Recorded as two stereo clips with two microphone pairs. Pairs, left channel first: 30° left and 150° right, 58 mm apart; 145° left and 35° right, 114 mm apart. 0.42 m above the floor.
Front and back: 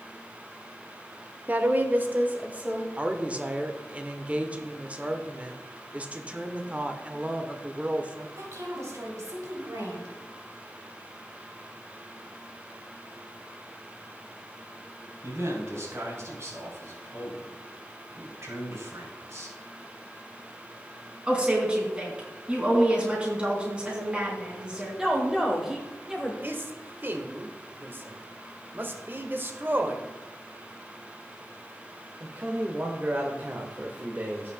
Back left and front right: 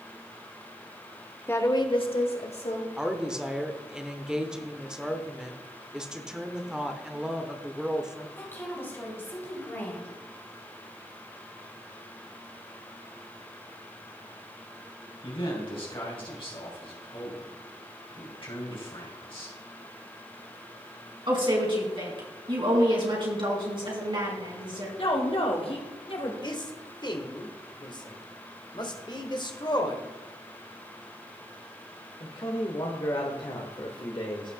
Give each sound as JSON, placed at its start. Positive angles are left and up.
{"t": 1.5, "sound": "a woman speaking", "azimuth_deg": -160, "distance_m": 0.9}
{"t": 3.0, "sound": "a woman speaking", "azimuth_deg": -110, "distance_m": 0.9}
{"t": 8.4, "sound": "a woman speaking", "azimuth_deg": -145, "distance_m": 3.0}
{"t": 15.2, "sound": "a man speaking", "azimuth_deg": 180, "distance_m": 3.0}
{"t": 21.3, "sound": "a woman speaking", "azimuth_deg": -80, "distance_m": 3.5}
{"t": 25.0, "sound": "a woman speaking", "azimuth_deg": 130, "distance_m": 1.7}
{"t": 26.4, "sound": "a man speaking", "azimuth_deg": 175, "distance_m": 1.2}
{"t": 32.2, "sound": "a man speaking", "azimuth_deg": 175, "distance_m": 1.1}